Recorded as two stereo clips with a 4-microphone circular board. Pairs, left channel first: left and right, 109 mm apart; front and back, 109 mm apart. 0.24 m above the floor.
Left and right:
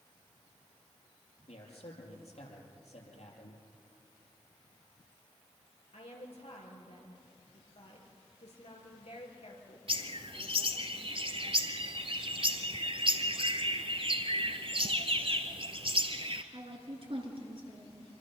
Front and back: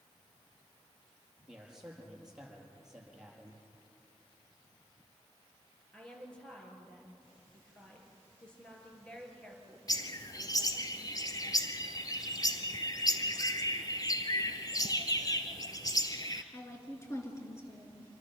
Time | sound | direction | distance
1.5 | a man speaking | 95° left | 6 m
5.9 | a woman speaking | 80° left | 5.5 m
9.9 | a bird | 55° right | 1.4 m
16.5 | a woman speaking | 60° right | 4 m